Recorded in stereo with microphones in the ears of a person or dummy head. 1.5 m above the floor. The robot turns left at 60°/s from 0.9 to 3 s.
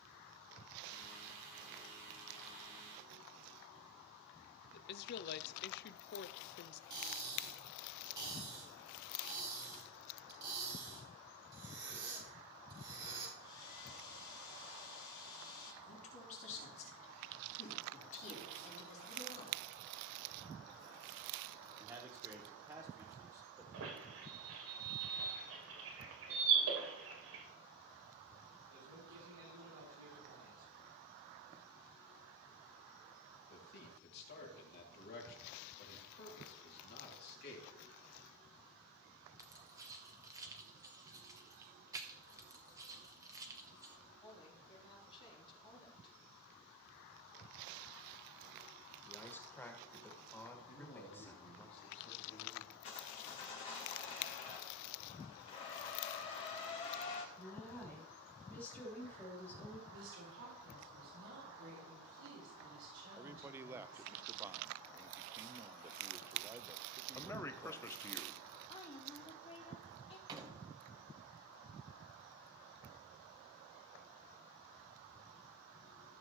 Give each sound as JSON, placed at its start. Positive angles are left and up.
{"t": 4.7, "sound": "a woman speaking", "side_deg": 60, "distance_m": 0.5}
{"t": 6.9, "sound": "cutlery clinking", "side_deg": -20, "distance_m": 5.5}
{"t": 13.4, "sound": "a hair dryer", "side_deg": 60, "distance_m": 1.9}
{"t": 15.8, "sound": "a woman speaking", "side_deg": 45, "distance_m": 3.5}
{"t": 21.8, "sound": "a man speaking", "side_deg": -20, "distance_m": 0.9}
{"t": 23.7, "sound": "a squeak", "side_deg": -65, "distance_m": 2.5}
{"t": 28.7, "sound": "a man speaking", "side_deg": -65, "distance_m": 6.5}
{"t": 33.5, "sound": "a man speaking", "side_deg": 55, "distance_m": 3.0}
{"t": 39.4, "sound": "keys jangling", "side_deg": -15, "distance_m": 1.0}
{"t": 44.2, "sound": "a woman speaking", "side_deg": 30, "distance_m": 3.5}
{"t": 49.0, "sound": "a man speaking", "side_deg": 10, "distance_m": 1.6}
{"t": 50.7, "sound": "a man speaking", "side_deg": 35, "distance_m": 3.0}
{"t": 52.9, "sound": "sawing", "side_deg": 25, "distance_m": 1.2}
{"t": 57.4, "sound": "a woman speaking", "side_deg": 5, "distance_m": 3.5}
{"t": 59.9, "sound": "a woman speaking", "side_deg": -65, "distance_m": 5.0}
{"t": 63.2, "sound": "a man speaking", "side_deg": -10, "distance_m": 0.5}
{"t": 67.2, "sound": "a man speaking", "side_deg": 15, "distance_m": 0.8}
{"t": 68.7, "sound": "a woman speaking", "side_deg": 25, "distance_m": 0.9}
{"t": 70.3, "sound": "a door slam", "side_deg": -20, "distance_m": 1.2}